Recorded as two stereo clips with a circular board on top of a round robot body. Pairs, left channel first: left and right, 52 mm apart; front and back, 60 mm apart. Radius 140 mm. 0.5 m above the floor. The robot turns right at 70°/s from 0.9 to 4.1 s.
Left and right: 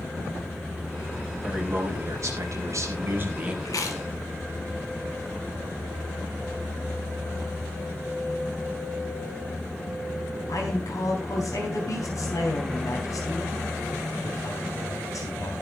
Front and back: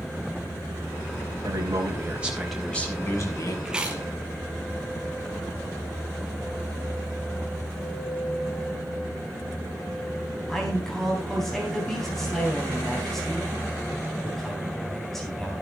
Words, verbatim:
Every moment we are expecting to receive news of the English. I am called Jose the Beast Slayer, Your Majesty.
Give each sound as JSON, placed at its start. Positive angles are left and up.
{"t": 1.4, "sound": "a man speaking", "azimuth_deg": -165, "distance_m": 5.0}
{"t": 3.6, "sound": "chewing", "azimuth_deg": 95, "distance_m": 2.5}
{"t": 10.5, "sound": "a man speaking", "azimuth_deg": 85, "distance_m": 4.0}